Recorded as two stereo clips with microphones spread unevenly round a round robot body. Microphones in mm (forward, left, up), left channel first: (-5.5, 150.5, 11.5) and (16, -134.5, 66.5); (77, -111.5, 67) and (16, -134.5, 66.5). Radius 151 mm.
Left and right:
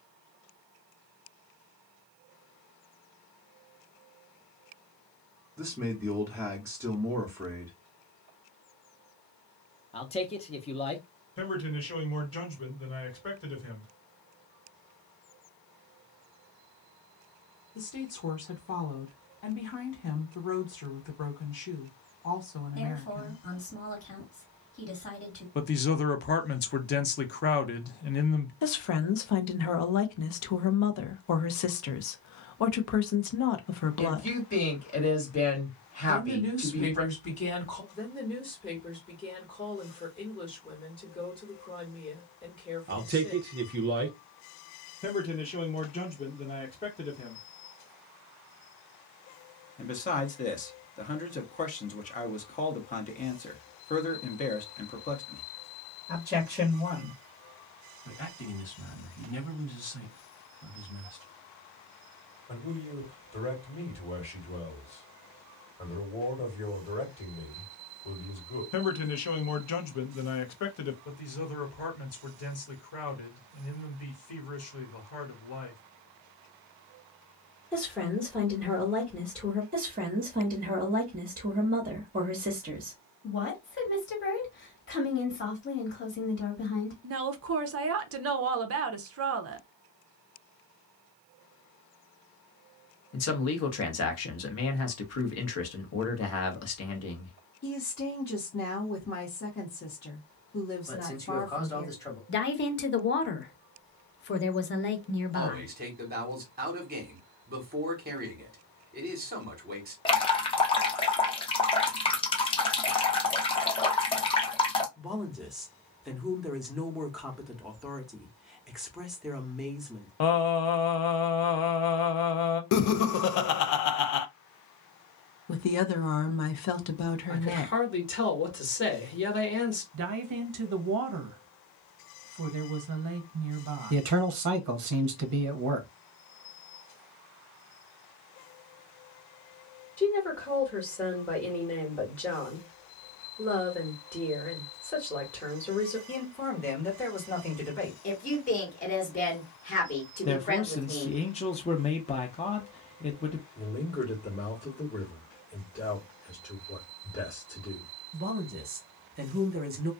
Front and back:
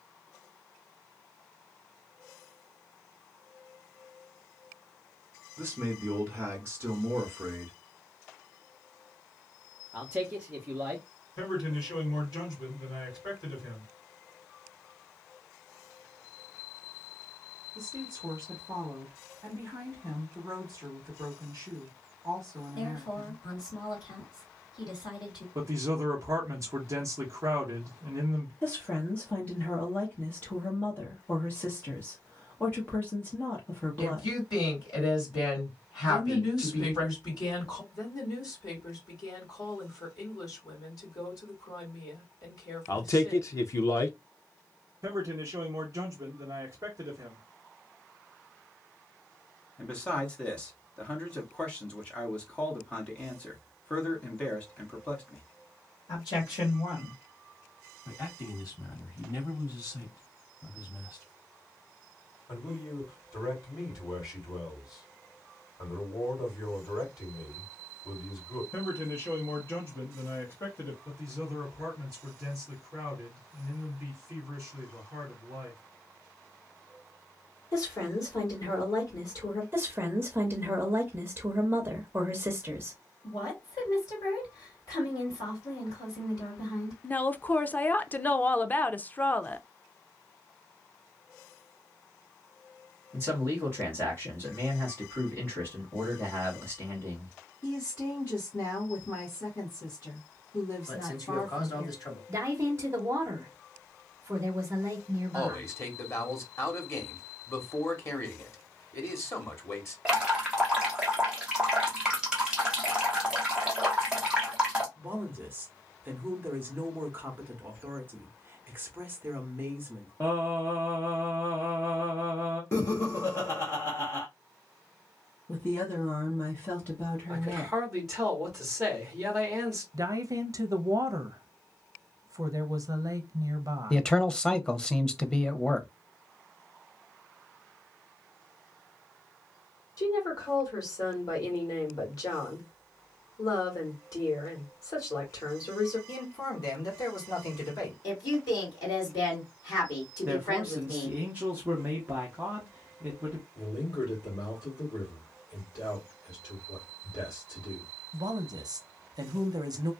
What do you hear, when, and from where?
5.6 s a man speaking: straight behind, 0.8 m
9.9 s a man speaking: 135° left, 0.7 m
11.4 s a man speaking: 25° left, 1.9 m
17.8 s a woman speaking: 115° left, 0.8 m
22.8 s a woman speaking: 30° left, 1.9 m
25.6 s a man speaking: 145° left, 0.5 m
28.6 s a woman speaking: 90° left, 0.6 m
34.0 s a woman speaking: 35° left, 1.8 m
36.0 s a woman speaking: 30° left, 1.9 m
37.9 s a woman speaking: 30° left, 1.5 m
42.9 s a man speaking: 25° right, 0.5 m
45.0 s a man speaking: 155° left, 0.6 m
49.8 s a man speaking: 80° left, 0.8 m
56.1 s a man speaking: 20° left, 1.4 m
58.0 s a man speaking: 65° left, 1.5 m
62.5 s a man speaking: 30° left, 1.8 m
68.7 s a man speaking: 80° left, 0.7 m
71.0 s a man speaking: 110° left, 1.6 m
77.7 s a woman speaking: 15° left, 1.4 m
79.7 s a woman speaking: 135° right, 0.7 m
83.2 s a woman speaking: 45° left, 1.6 m
87.0 s a woman speaking: 45° right, 0.5 m
93.1 s a man speaking: 80° left, 0.9 m
97.6 s a woman speaking: 60° left, 1.1 m
100.9 s a man speaking: 20° left, 1.6 m
102.3 s a woman speaking: 140° left, 0.7 m
105.3 s a man speaking: 25° right, 1.2 m
110.0 s dripping: 130° left, 0.7 m
115.0 s a woman speaking: 165° left, 0.8 m
120.2 s singing: 95° left, 0.6 m
122.7 s laughter: 75° left, 0.5 m
125.5 s a woman speaking: 85° left, 0.5 m
127.3 s a man speaking: 105° left, 1.1 m
129.9 s a woman speaking: 120° right, 0.5 m
133.9 s a man speaking: 60° right, 0.7 m
140.0 s a woman speaking: 15° left, 1.4 m
146.1 s a man speaking: 15° left, 1.4 m
148.0 s a woman speaking: 35° left, 1.6 m
150.2 s a man speaking: 140° left, 0.6 m
153.6 s a man speaking: 30° left, 1.5 m
158.1 s a woman speaking: 150° right, 0.7 m